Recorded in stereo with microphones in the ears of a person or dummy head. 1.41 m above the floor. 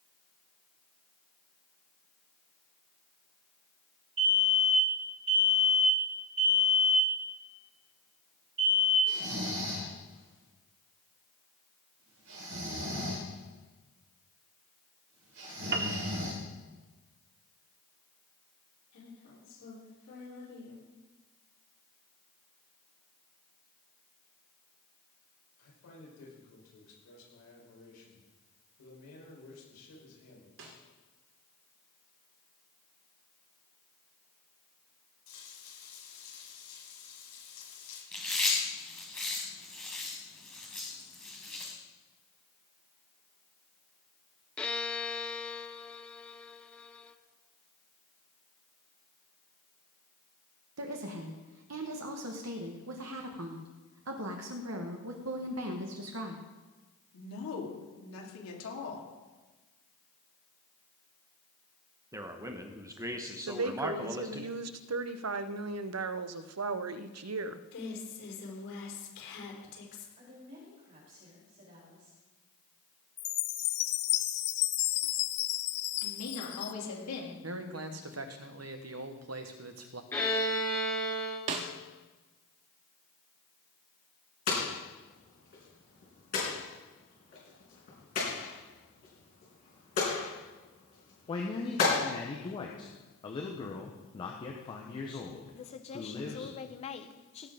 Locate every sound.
4.2 s a fire alarm: 70° right (ahead or behind), 5.5 m
9.1 s snoring: 65° right (ahead or behind), 5 m
15.7 s a piano: 65° right (ahead or behind), 0.9 m
18.9 s a woman speaking: 85° left, 5 m
25.6 s a man speaking: 90° left, 5.5 m
30.6 s a snare drum: 65° right (ahead or behind), 2 m
35.3 s frying: 70° left (ahead or behind), 6 m
38.1 s chewing: 5° left (ahead or behind), 1.6 m
44.6 s a violin: centre (ahead or behind), 0.6 m
50.8 s a woman speaking: 80° right, 1.3 m
57.1 s a woman speaking: 85° left, 2.5 m
62.1 s a man speaking: 15° right (ahead or behind), 0.9 m
63.5 s a woman speaking: 85° right, 0.7 m
67.7 s a woman speaking: 75° left (ahead or behind), 5.5 m
70.2 s a woman speaking: 35° right (ahead or behind), 5 m
73.2 s a chime: 50° left (ahead or behind), 0.9 m
76.0 s a woman speaking: 80° left, 3.5 m
77.4 s a man speaking: 70° right (ahead or behind), 1.2 m
80.1 s a violin: 10° left (ahead or behind), 3 m
81.5 s a snare drum: 35° right (ahead or behind), 0.9 m
84.5 s hammering: 45° left (ahead or behind), 5 m
91.3 s a man speaking: 30° left (ahead or behind), 1.1 m
95.5 s a woman speaking: 35° left (ahead or behind), 0.8 m